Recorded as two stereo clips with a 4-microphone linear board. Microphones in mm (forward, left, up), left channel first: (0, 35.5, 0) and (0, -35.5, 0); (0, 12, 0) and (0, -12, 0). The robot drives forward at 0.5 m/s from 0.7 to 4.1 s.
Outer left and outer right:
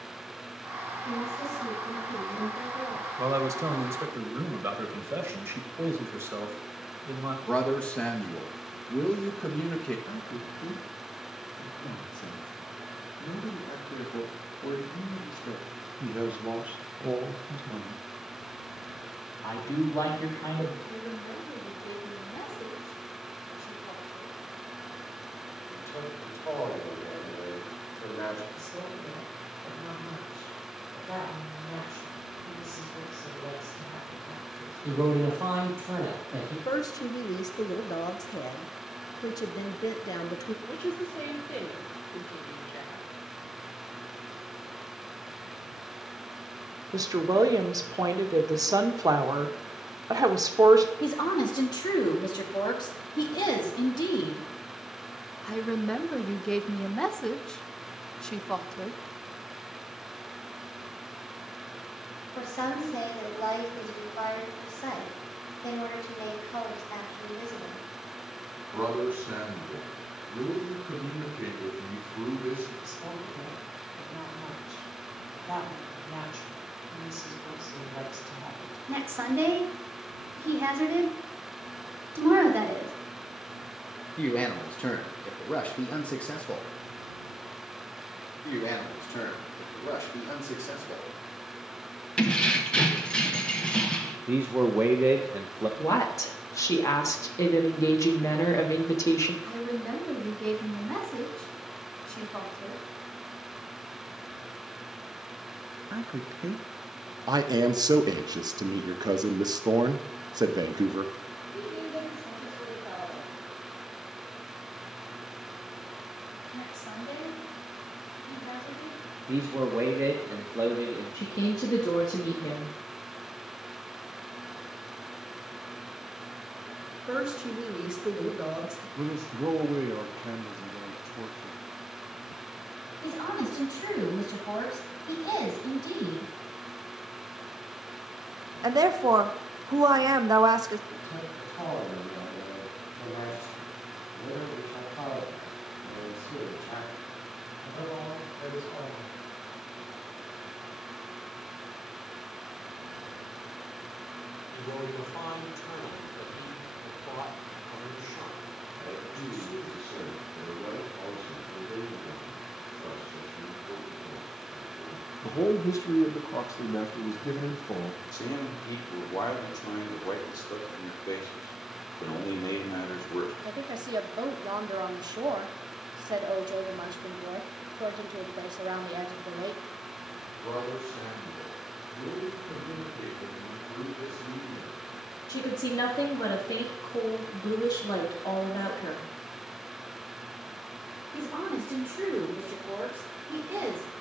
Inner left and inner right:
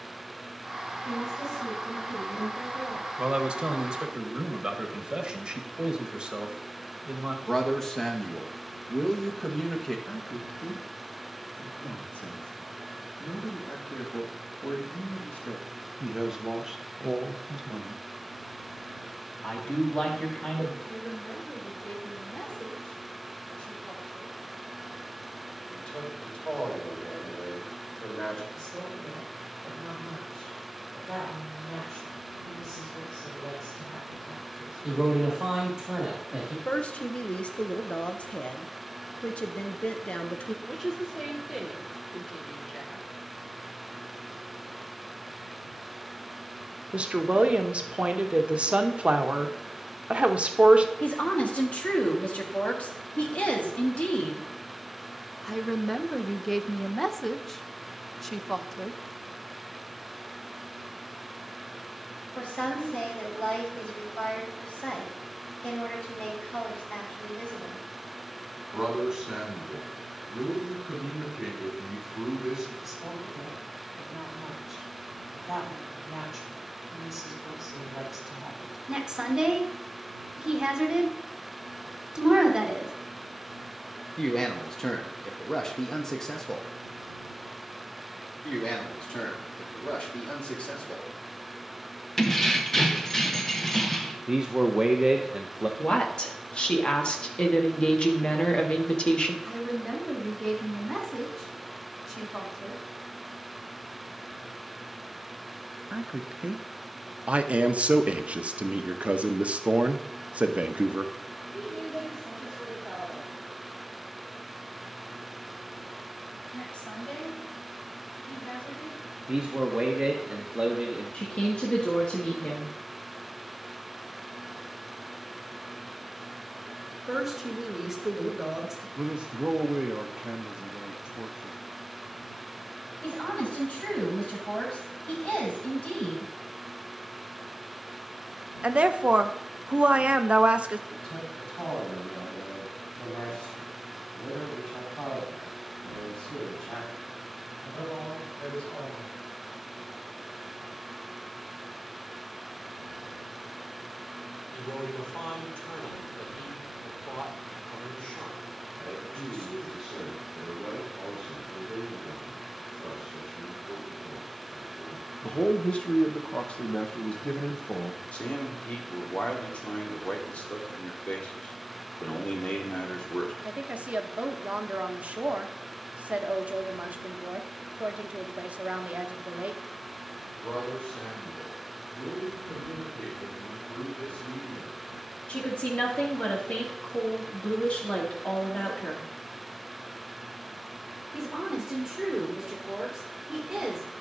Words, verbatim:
While I was telling Inspector Room about her confession, she poisoned herself in my... Brother Samuel, will you communicate... He has lost all his money. I do like your kind of... Devoting a fine triumph. Thank you. First, he released the little dog's head, which had been bent down between... Which is the same thing, continued Jack. Mister Williams pointed at the sunflower. I was forced... He's honest and true, Mister Forbes. He is, indeed. I remember you gave me a message, she faltered. For some say that light is required for sight in order to make colors actually visible. Brother Samuel, will you communicate with me through this? He spoke a bit, but not much. But that will come naturally. Missus Wilson likes to have it. Next Sunday? He hazarded. Tomorrow, that is. You animals turn if the rush be unsuccessful. You animals turn if the rush be unsuccessful. These were weighted and flipped. What? She asked in an engaging manner of invitation. I remember you gave me a message, she faltered. Record tape? I am so anxious to meet your cousin, Miss Thorne, said Vancouver. He knew that his interest were dull. Next Sunday, he hazarded. These were weighted and floated and... She came to the door to meet him. First, he released the little dog's head. Let us throw away our candles and our torches. He's honest and true, Mister Forbes. He is, indeed. And therefore, who I am, thou askest. Except the tall young man there came answer. Whither we shall follow him, where ensue chapters. Above all, there is always... Devoting a fine triumph that he had thought coming to shine. I too will descend to the right also for those lines are such an important point. The whole history of the Croxley matter was given in full. Sam and Pete were wildly trying to wipe the stuff from their faces, but only made matters worse. I think I see a boat yonder on the shore, said O J the Munchkin boy, pointing to a place around the edge of the lake. Brother Samuel, will you communicate with me through this medium? She could see nothing but a faint, cold, bluish light all about her. He's honest and true, Mister Forbes. He is,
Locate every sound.
1.0 s a woman speaking: centre (ahead or behind), 4.5 m
3.2 s a man speaking: 50° right (ahead or behind), 0.8 m; by 7.4 s 35° right (ahead or behind), 1.2 m
7.5 s a man speaking: 20° left (ahead or behind), 1.1 m
10.1 s a man speaking: 80° left, 1.9 m
16.0 s a man speaking: 20° right (ahead or behind), 0.8 m
19.4 s a man speaking: 55° left (ahead or behind), 3.5 m
20.8 s a woman speaking: 65° left (ahead or behind), 3 m
25.7 s a man speaking: 45° left (ahead or behind), 3 m
28.5 s a woman speaking: 5° left (ahead or behind), 3 m
34.8 s a man speaking: 35° right (ahead or behind), 1.8 m
36.6 s a woman speaking: 60° left (ahead or behind), 0.7 m
40.6 s a woman speaking: 25° left (ahead or behind), 1.7 m
46.9 s a woman speaking: 60° right (ahead or behind), 0.8 m
51.0 s a woman speaking: 85° left, 1.4 m
55.4 s a woman speaking: 10° left (ahead or behind), 0.6 m
62.4 s a woman speaking: 70° left (ahead or behind), 3.5 m
68.7 s a man speaking: 25° right (ahead or behind), 3.5 m
72.8 s a woman speaking: centre (ahead or behind), 2.5 m
78.9 s a woman speaking: 35° right (ahead or behind), 1.5 m
84.2 s a man speaking: 20° left (ahead or behind), 0.8 m
88.4 s a man speaking: 50° left (ahead or behind), 2.5 m
92.2 s keys jangling: 15° left (ahead or behind), 0.8 m
94.3 s a man speaking: 30° right (ahead or behind), 0.5 m
95.8 s a woman speaking: 50° left (ahead or behind), 1.2 m
99.4 s a woman speaking: 10° left (ahead or behind), 2 m
105.9 s a man speaking: 45° right (ahead or behind), 0.6 m
107.3 s a man speaking: 70° right (ahead or behind), 0.6 m
111.5 s a woman speaking: 5° right (ahead or behind), 1.9 m
116.5 s a woman speaking: 70° left (ahead or behind), 3.5 m
119.3 s a man speaking: 40° right (ahead or behind), 0.9 m
121.1 s a woman speaking: 60° left (ahead or behind), 1.4 m
127.1 s a woman speaking: 10° right (ahead or behind), 2.5 m
129.0 s a man speaking: 40° right (ahead or behind), 0.6 m
133.0 s a woman speaking: 70° left (ahead or behind), 5 m
138.6 s a woman speaking: 65° right (ahead or behind), 0.6 m
140.9 s a man speaking: 45° left (ahead or behind), 5 m
147.6 s a man speaking: 50° left (ahead or behind), 3.5 m
154.5 s a man speaking: 55° left (ahead or behind), 2.5 m
158.8 s a man speaking: 5° left (ahead or behind), 4.5 m
165.2 s a man speaking: 50° left (ahead or behind), 0.9 m
168.1 s a man speaking: 70° left (ahead or behind), 1.5 m
173.4 s a woman speaking: 80° right, 0.7 m
180.4 s a man speaking: 50° left (ahead or behind), 3 m
185.3 s a woman speaking: 75° left (ahead or behind), 2.5 m
191.1 s a woman speaking: 25° right (ahead or behind), 4 m